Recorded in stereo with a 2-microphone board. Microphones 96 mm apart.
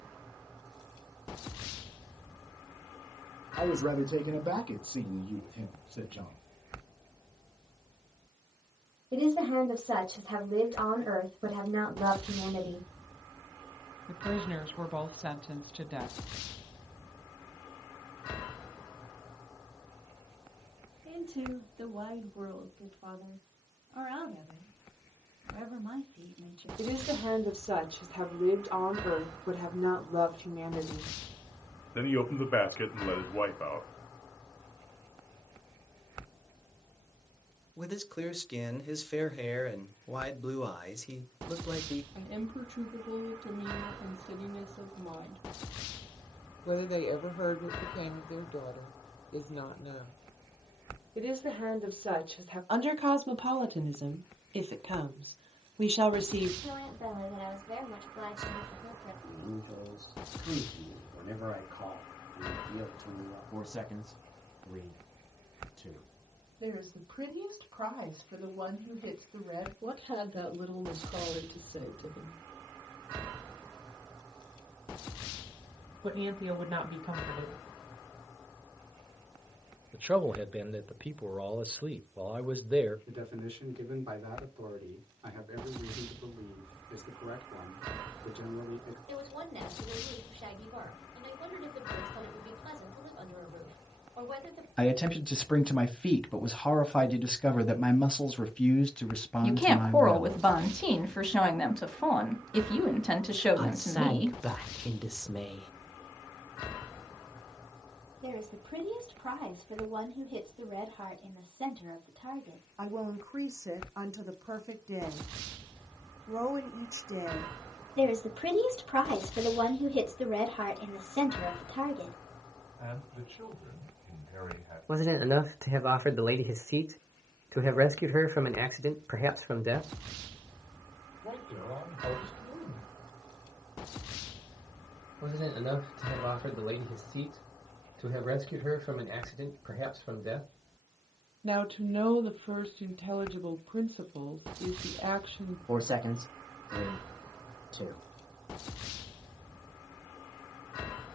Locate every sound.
3.6 s a man speaking: 30° right (ahead or behind), 1.0 m; by 6.4 s 75° right (ahead or behind), 1.8 m
9.1 s a woman speaking: 50° right (ahead or behind), 1.5 m
14.1 s a woman speaking: 10° right (ahead or behind), 0.7 m
21.1 s a woman speaking: 80° right, 1.8 m
26.8 s a woman speaking: 75° right (ahead or behind), 1.6 m
31.9 s a man speaking: 20° left (ahead or behind), 0.7 m
37.8 s a man speaking: 5° left (ahead or behind), 0.8 m
42.1 s a woman speaking: 70° right (ahead or behind), 1.9 m
46.6 s a woman speaking: 85° left, 0.5 m
51.1 s a woman speaking: 70° right (ahead or behind), 1.8 m
52.7 s a woman speaking: 85° right, 0.8 m
56.6 s a woman speaking: 70° right (ahead or behind), 1.2 m
59.2 s a man speaking: 55° right (ahead or behind), 1.2 m
63.5 s a man speaking: 15° right (ahead or behind), 0.9 m
66.6 s a woman speaking: 50° right (ahead or behind), 1.5 m
69.8 s a woman speaking: 65° right (ahead or behind), 1.5 m
76.0 s a woman speaking: 55° right (ahead or behind), 1.6 m
79.9 s a man speaking: 15° right (ahead or behind), 0.5 m
83.1 s a man speaking: 85° right, 2.5 m
89.1 s a woman speaking: 80° right, 3 m
94.8 s a man speaking: 10° left (ahead or behind), 0.7 m
99.4 s a woman speaking: 5° left (ahead or behind), 1.0 m
103.6 s a man speaking: centre (ahead or behind), 0.7 m
108.2 s a woman speaking: 65° right (ahead or behind), 2 m
112.8 s a woman speaking: 30° right (ahead or behind), 0.7 m
118.0 s a woman speaking: 80° right, 1.6 m
122.8 s a man speaking: 85° right, 2.5 m
124.9 s a man speaking: 25° right (ahead or behind), 0.5 m
131.2 s a man speaking: 70° right (ahead or behind), 2.5 m
135.2 s a man speaking: 40° right (ahead or behind), 1.0 m
141.4 s a woman speaking: 75° right (ahead or behind), 0.7 m
145.7 s a man speaking: 45° right (ahead or behind), 0.8 m